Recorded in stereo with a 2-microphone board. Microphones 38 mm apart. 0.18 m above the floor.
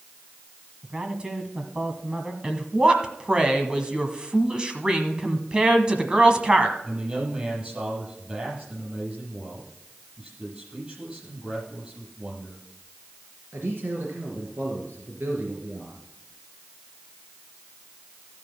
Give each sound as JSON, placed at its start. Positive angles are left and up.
{"t": 0.8, "sound": "a man speaking", "side_deg": -25, "distance_m": 1.5}
{"t": 2.4, "sound": "a woman speaking", "side_deg": -20, "distance_m": 1.2}
{"t": 6.8, "sound": "a man speaking", "side_deg": -25, "distance_m": 7.0}
{"t": 13.5, "sound": "a man speaking", "side_deg": -65, "distance_m": 3.0}